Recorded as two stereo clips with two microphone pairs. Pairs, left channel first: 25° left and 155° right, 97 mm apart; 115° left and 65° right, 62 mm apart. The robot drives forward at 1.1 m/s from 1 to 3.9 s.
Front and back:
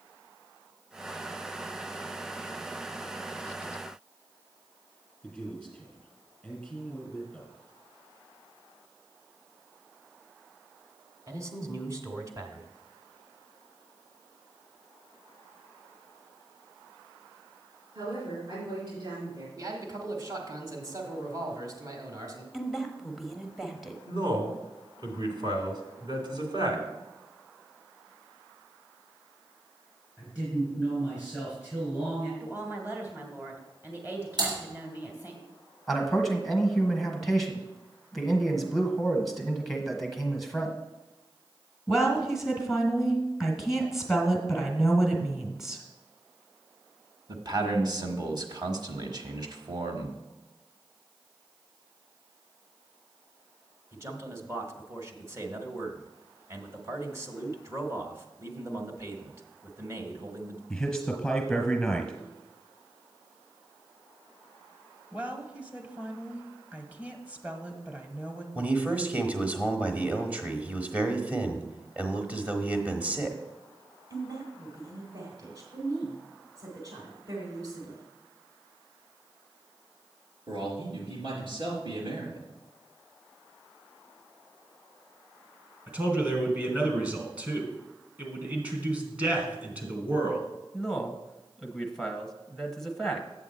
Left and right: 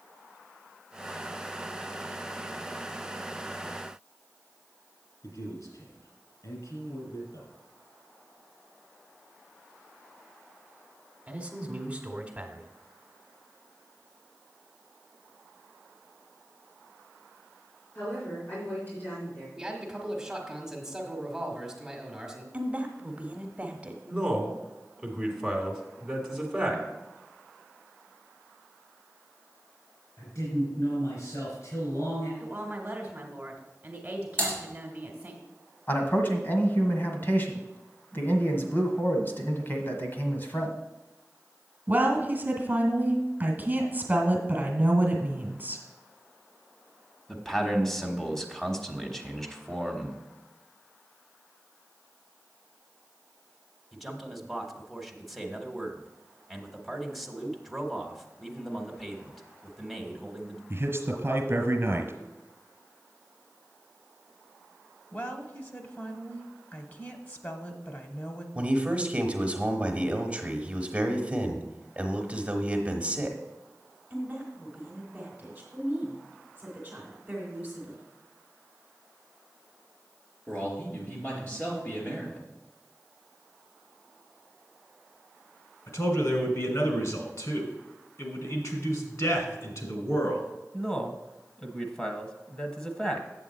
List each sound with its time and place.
5.2 s a man speaking: 105° left, 3.5 m
11.3 s a man speaking: 120° right, 1.4 m
17.9 s a woman speaking: 165° left, 4 m
19.6 s a man speaking: 140° right, 1.7 m
22.5 s a woman speaking: 70° right, 1.1 m
24.1 s a man speaking: 150° right, 2.5 m
30.2 s a man speaking: 130° left, 3.5 m
32.4 s a woman speaking: 120° right, 1.7 m
34.4 s typing on a keyboard: 165° left, 4 m
35.9 s a man speaking: 110° left, 1.5 m
41.9 s a woman speaking: 75° right, 1.7 m
47.3 s a man speaking: 165° right, 1.3 m
53.9 s a man speaking: 155° right, 1.1 m
60.7 s a man speaking: 55° right, 1.5 m
65.1 s a woman speaking: 140° left, 1.2 m
68.5 s a man speaking: 100° right, 1.1 m
74.1 s a woman speaking: 140° right, 2.0 m
80.5 s a man speaking: 175° left, 3.5 m
85.9 s a man speaking: 130° left, 2 m
90.7 s a man speaking: 95° left, 1.1 m